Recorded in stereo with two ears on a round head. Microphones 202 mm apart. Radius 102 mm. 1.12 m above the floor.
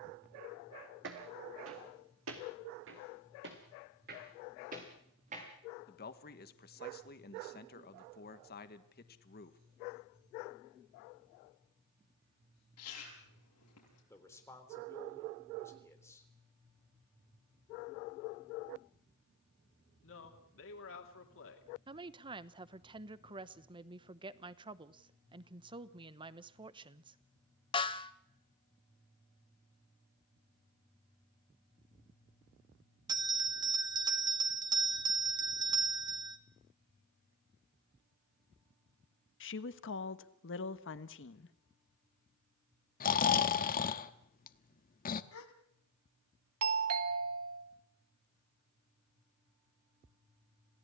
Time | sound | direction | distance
1.0 | footsteps | 60° right (ahead or behind) | 3 m
5.9 | a man speaking | 45° left (ahead or behind) | 1.4 m
12.8 | chewing | 70° left (ahead or behind) | 9.5 m
14.1 | a man speaking | 10° left (ahead or behind) | 3.5 m
20.0 | a man speaking | 65° left (ahead or behind) | 3 m
21.9 | a woman speaking | 20° right (ahead or behind) | 1.0 m
27.7 | a snare drum | 25° left (ahead or behind) | 1.0 m
33.1 | a bell | 20° right (ahead or behind) | 1.5 m
39.4 | a woman speaking | 60° left (ahead or behind) | 1.4 m
43.0 | snoring | 40° left (ahead or behind) | 1.1 m
45.3 | a gasp | 70° left (ahead or behind) | 2 m
46.6 | a doorbell | 70° right (ahead or behind) | 2.5 m